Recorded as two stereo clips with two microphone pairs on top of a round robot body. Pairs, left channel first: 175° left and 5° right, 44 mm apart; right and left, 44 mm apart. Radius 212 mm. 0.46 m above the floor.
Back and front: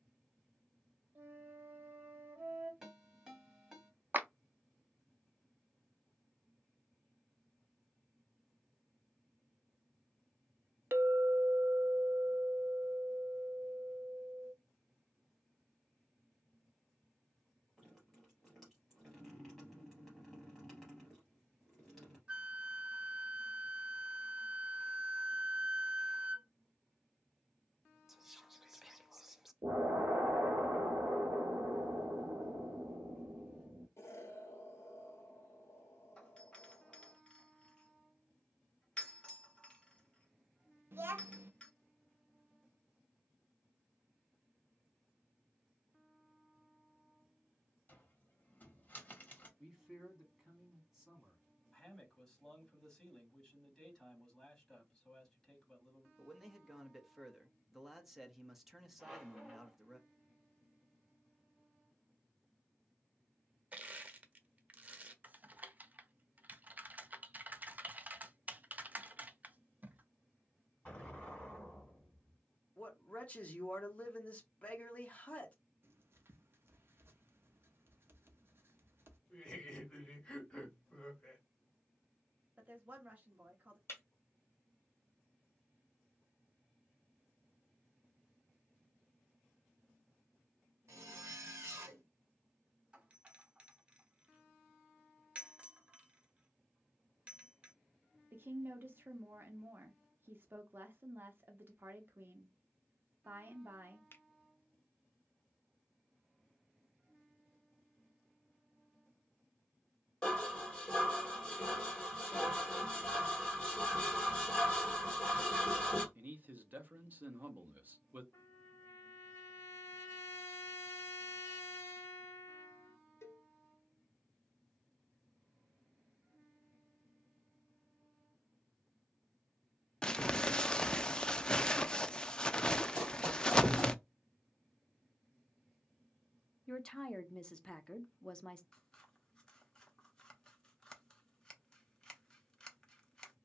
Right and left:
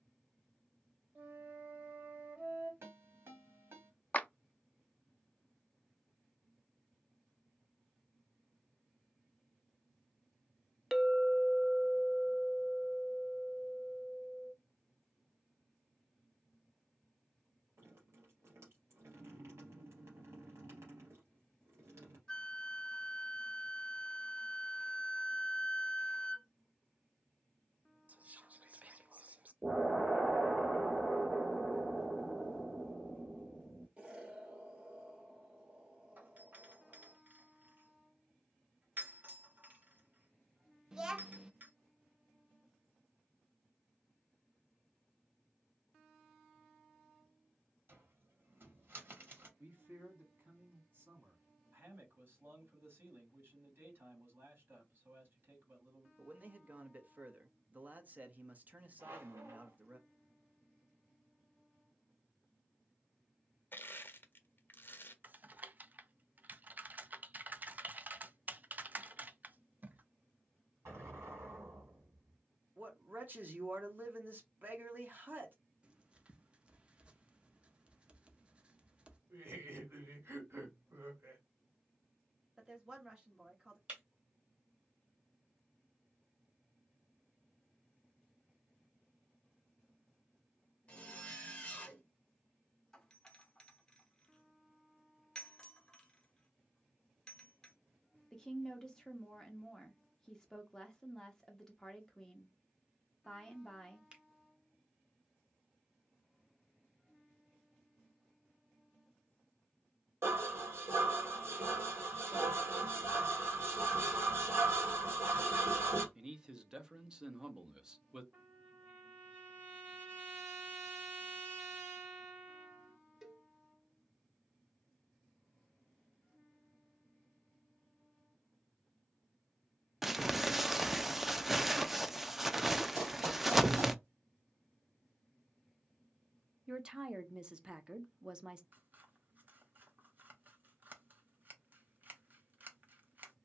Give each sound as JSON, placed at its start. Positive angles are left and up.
{"t": 1.1, "sound": "a flute", "azimuth_deg": 40, "distance_m": 0.9}
{"t": 2.8, "sound": "a ringtone", "azimuth_deg": 75, "distance_m": 1.4}
{"t": 4.1, "sound": "a clap", "azimuth_deg": -50, "distance_m": 0.6}
{"t": 10.9, "sound": "a clink", "azimuth_deg": 15, "distance_m": 0.6}
{"t": 17.8, "sound": "dripping", "azimuth_deg": 80, "distance_m": 0.6}
{"t": 22.3, "sound": "a flute", "azimuth_deg": -55, "distance_m": 0.7}
{"t": 28.1, "sound": "whispering", "azimuth_deg": 85, "distance_m": 0.7}
{"t": 29.6, "sound": "an explosion", "azimuth_deg": 10, "distance_m": 0.6}
{"t": 34.0, "sound": "an explosion", "azimuth_deg": 160, "distance_m": 1.0}
{"t": 36.2, "sound": "a doorbell", "azimuth_deg": 120, "distance_m": 1.6}
{"t": 40.9, "sound": "a child speaking", "azimuth_deg": 20, "distance_m": 0.6}
{"t": 47.9, "sound": "a cupboard door", "azimuth_deg": 125, "distance_m": 1.5}
{"t": 49.6, "sound": "a man speaking", "azimuth_deg": 85, "distance_m": 1.8}
{"t": 51.7, "sound": "a man speaking", "azimuth_deg": 105, "distance_m": 2.0}
{"t": 56.2, "sound": "a man speaking", "azimuth_deg": 85, "distance_m": 1.1}
{"t": 59.0, "sound": "a squeak", "azimuth_deg": 80, "distance_m": 0.5}
{"t": 63.7, "sound": "crushing", "azimuth_deg": -65, "distance_m": 0.9}
{"t": 65.2, "sound": "typing on a keyboard", "azimuth_deg": 45, "distance_m": 0.6}
{"t": 70.8, "sound": "an explosion", "azimuth_deg": 110, "distance_m": 1.6}
{"t": 72.8, "sound": "a man speaking", "azimuth_deg": 125, "distance_m": 1.3}
{"t": 75.8, "sound": "writing", "azimuth_deg": 30, "distance_m": 0.7}
{"t": 79.3, "sound": "laughter", "azimuth_deg": 105, "distance_m": 1.7}
{"t": 82.6, "sound": "a woman speaking", "azimuth_deg": 30, "distance_m": 1.2}
{"t": 83.9, "sound": "breaking glass", "azimuth_deg": 145, "distance_m": 1.3}
{"t": 90.9, "sound": "a zipper", "azimuth_deg": -25, "distance_m": 0.7}
{"t": 92.9, "sound": "a doorbell", "azimuth_deg": -50, "distance_m": 1.2}
{"t": 98.3, "sound": "a woman speaking", "azimuth_deg": -15, "distance_m": 0.8}
{"t": 104.1, "sound": "a finger snap", "azimuth_deg": 160, "distance_m": 1.0}
{"t": 110.2, "sound": "dishes clattering", "azimuth_deg": 105, "distance_m": 1.4}
{"t": 116.2, "sound": "a man speaking", "azimuth_deg": 25, "distance_m": 0.8}
{"t": 118.3, "sound": "a trumpet", "azimuth_deg": 150, "distance_m": 1.1}
{"t": 123.2, "sound": "a cowbell", "azimuth_deg": 170, "distance_m": 0.6}
{"t": 130.0, "sound": "crumpling", "azimuth_deg": 175, "distance_m": 0.6}
{"t": 132.9, "sound": "running footsteps", "azimuth_deg": 50, "distance_m": 1.1}
{"t": 136.7, "sound": "a woman speaking", "azimuth_deg": 145, "distance_m": 0.8}
{"t": 138.7, "sound": "scissors", "azimuth_deg": 120, "distance_m": 1.0}